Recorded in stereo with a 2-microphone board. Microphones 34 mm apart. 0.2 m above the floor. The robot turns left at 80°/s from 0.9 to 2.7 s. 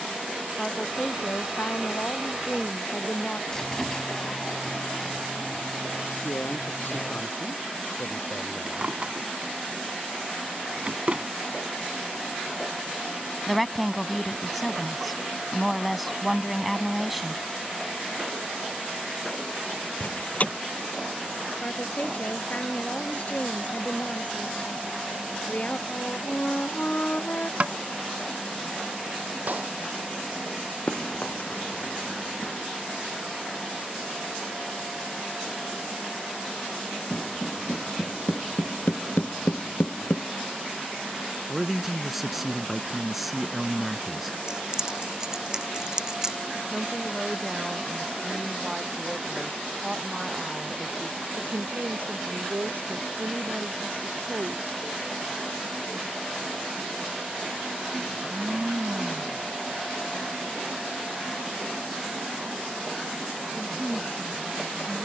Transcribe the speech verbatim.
Puzzle Taker found that all his dreams had been nightmares. Yes, it's been something, didn't say yes. The rectangle viewed it with Sylvanus, more or less wondering admiration. Puzzle Taker found that all his dreams had been nightmares. Reality. Worthington was succeeded by King C. L. Matthews. Something low down in the clean white doorway caught my eye as if it contained something worse than anybody else's coat.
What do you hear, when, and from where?
0.6 s a woman speaking: 155° left; by 3.4 s 15° left
3.5 s a squeak: 15° left (ahead or behind)
6.2 s a man speaking: 80° left
8.7 s a drawer: 40° right (ahead or behind)
13.5 s a woman speaking: centre (ahead or behind)
20.0 s a door slam: 45° left (ahead or behind)
21.6 s a woman speaking: 45° left (ahead or behind)
25.9 s a flute: 45° left (ahead or behind)
27.6 s tapping: 40° right (ahead or behind)
29.5 s a clap: 55° right (ahead or behind)
30.9 s running footsteps: 40° left (ahead or behind); by 32.5 s 35° left (ahead or behind)
37.1 s footsteps: 75° left (ahead or behind); by 40.2 s 70° left (ahead or behind)
41.5 s a man speaking: 5° right (ahead or behind)
44.5 s keys jangling: 20° right (ahead or behind)
46.7 s a woman speaking: 10° right (ahead or behind)
51.4 s a woman speaking: 75° right (ahead or behind)
58.1 s a blender: 35° right (ahead or behind)
63.5 s a woman speaking: 10° right (ahead or behind)